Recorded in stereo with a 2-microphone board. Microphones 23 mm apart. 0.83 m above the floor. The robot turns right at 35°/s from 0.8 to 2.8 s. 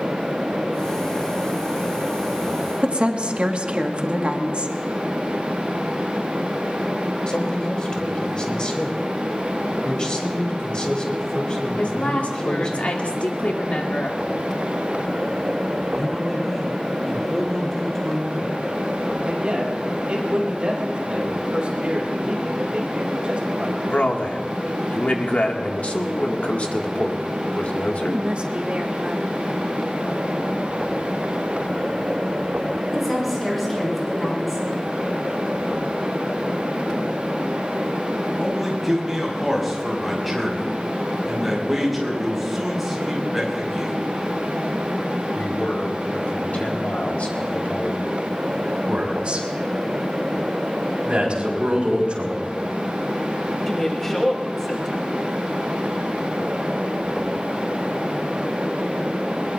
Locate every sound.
2.8 s a woman speaking: 60° right (ahead or behind), 1.5 m
7.3 s a man speaking: 40° left (ahead or behind), 3.5 m
11.8 s a woman speaking: 70° left (ahead or behind), 2.5 m
15.9 s a man speaking: 15° left (ahead or behind), 4 m
19.2 s a man speaking: 45° right (ahead or behind), 5.5 m
23.9 s a man speaking: 70° left (ahead or behind), 2.0 m
28.1 s a woman speaking: 55° right (ahead or behind), 1.7 m
32.9 s a woman speaking: 5° left (ahead or behind), 9 m
38.4 s a man speaking: centre (ahead or behind), 6 m
45.4 s a man speaking: 75° left (ahead or behind), 4 m
48.9 s a man speaking: 45° right (ahead or behind), 5 m
53.7 s a woman speaking: 15° left (ahead or behind), 5.5 m